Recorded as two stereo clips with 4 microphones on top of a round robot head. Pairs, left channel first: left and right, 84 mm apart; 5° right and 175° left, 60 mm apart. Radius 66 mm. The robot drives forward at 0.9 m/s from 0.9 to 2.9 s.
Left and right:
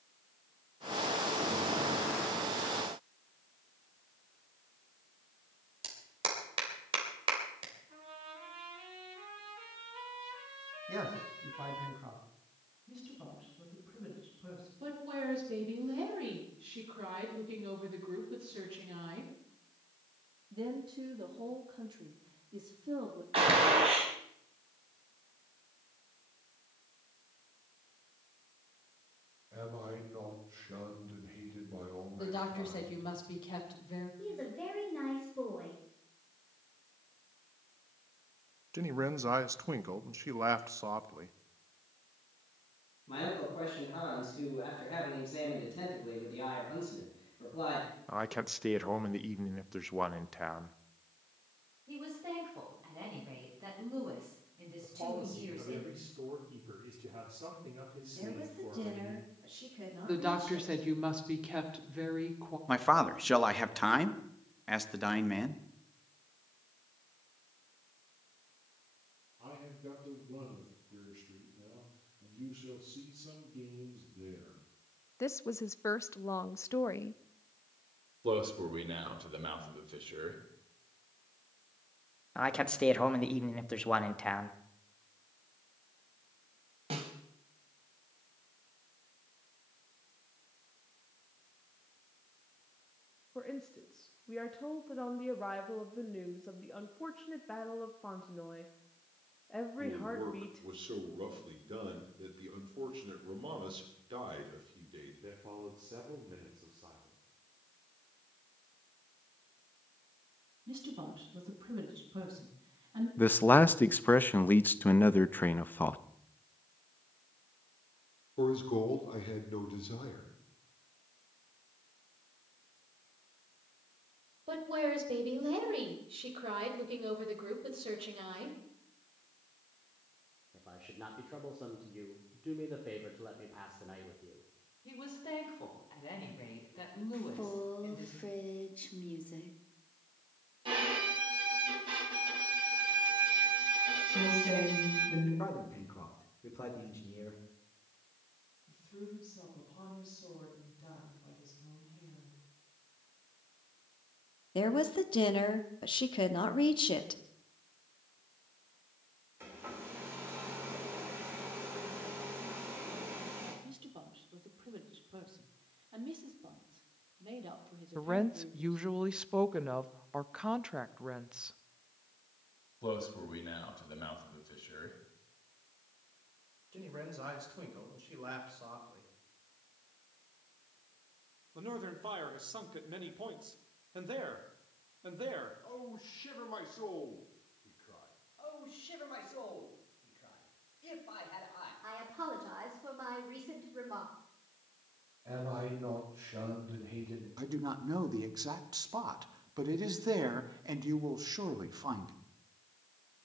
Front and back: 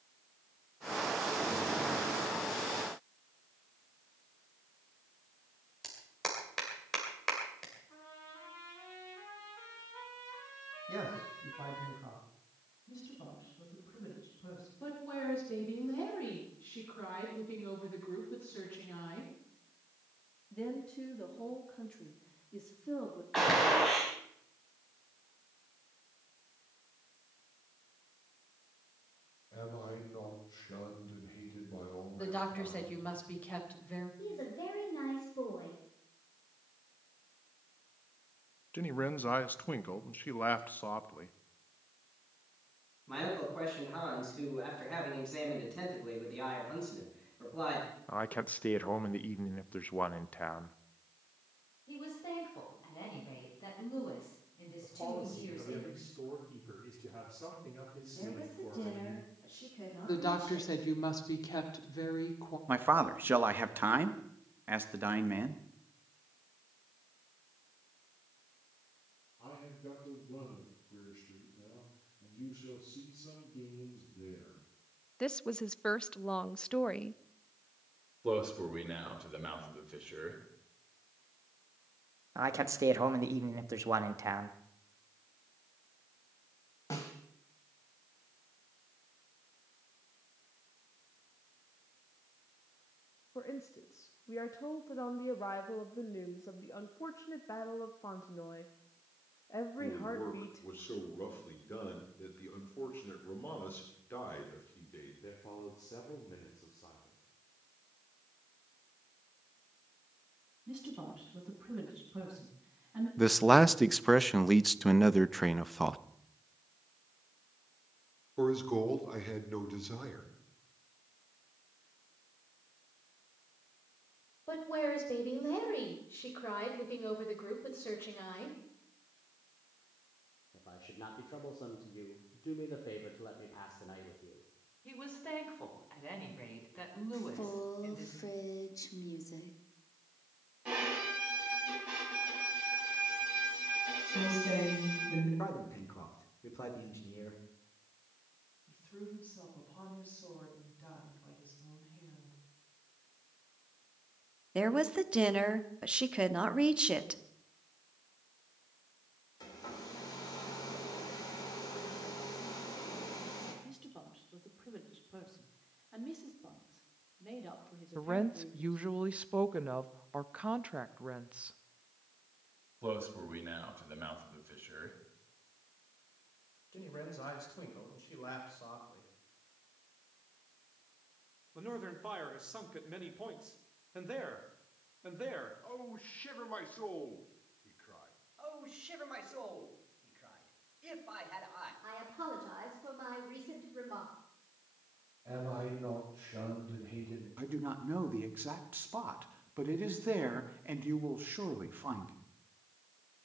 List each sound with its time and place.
5.8 s a clap: 95° right, 3 m
7.9 s a trumpet: 65° right, 4.5 m
10.9 s a man speaking: 140° right, 4.5 m
12.9 s a woman speaking: straight ahead, 8 m
14.8 s a woman speaking: 70° right, 9 m
20.5 s a woman speaking: 80° right, 1.8 m
23.3 s a gunshot: 95° right, 3 m
29.5 s a man speaking: 30° right, 3.5 m
32.2 s a woman speaking: 60° left, 4 m
34.2 s a woman speaking: 5° left, 3 m
38.7 s a man speaking: 55° right, 0.7 m
43.1 s a man speaking: 70° left, 9 m
48.1 s a man speaking: 5° right, 0.6 m
51.9 s a woman speaking: 35° right, 4.5 m
54.8 s a man speaking: 85° right, 9 m
58.1 s a woman speaking: 55° right, 8.5 m
60.0 s a woman speaking: 10° right, 1.8 m
62.7 s a man speaking: straight behind, 1.1 m
69.4 s a man speaking: 50° right, 7.5 m
75.2 s a woman speaking: 60° left, 0.6 m
78.2 s a man speaking: 110° right, 2 m
82.3 s a man speaking: 165° left, 1.2 m
86.9 s a snare drum: 65° right, 1.6 m
93.3 s a woman speaking: 5° left, 1.0 m
99.8 s a man speaking: 65° right, 3 m
105.2 s a man speaking: 45° right, 2.5 m
110.7 s a woman speaking: 105° right, 7.5 m
113.2 s a man speaking: 85° left, 0.6 m
118.4 s a man speaking: 85° left, 2.5 m
124.5 s a woman speaking: 70° right, 3 m
130.5 s a man speaking: 10° right, 1.7 m
134.8 s a woman speaking: 60° left, 4 m
137.1 s a woman speaking: 15° left, 2.0 m
140.7 s a violin: 110° right, 3.5 m
144.1 s a woman speaking: 10° left, 9 m
145.4 s a man speaking: 30° left, 2.5 m
148.7 s a woman speaking: 55° left, 6.5 m
154.6 s a woman speaking: 100° left, 1.1 m
159.4 s a hair dryer: 25° right, 2.5 m
163.6 s a woman speaking: 100° right, 2.5 m
167.9 s a woman speaking: 155° right, 0.6 m
172.8 s a man speaking: 120° left, 3.5 m
176.7 s a man speaking: 40° right, 4 m
181.6 s a man speaking: 110° right, 1.7 m
185.6 s a man speaking: 55° left, 2.5 m
188.4 s a man speaking: 95° left, 4.5 m
191.8 s a woman speaking: 140° right, 2.5 m
195.2 s a man speaking: 125° right, 5 m
197.4 s a woman speaking: 125° right, 1.4 m